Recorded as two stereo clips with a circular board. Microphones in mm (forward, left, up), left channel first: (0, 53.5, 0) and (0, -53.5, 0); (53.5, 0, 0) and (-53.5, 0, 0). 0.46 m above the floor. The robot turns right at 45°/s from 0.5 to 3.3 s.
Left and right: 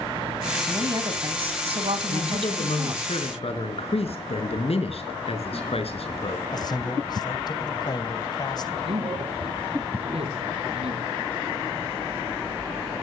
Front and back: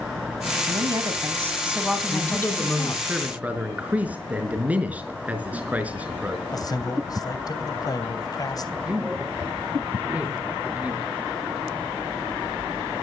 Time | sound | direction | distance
0.7 | a woman speaking | 145° right | 3 m
2.1 | a man speaking | 50° left | 5 m
6.5 | a man speaking | 45° left | 3 m
8.8 | a man speaking | 105° right | 7.5 m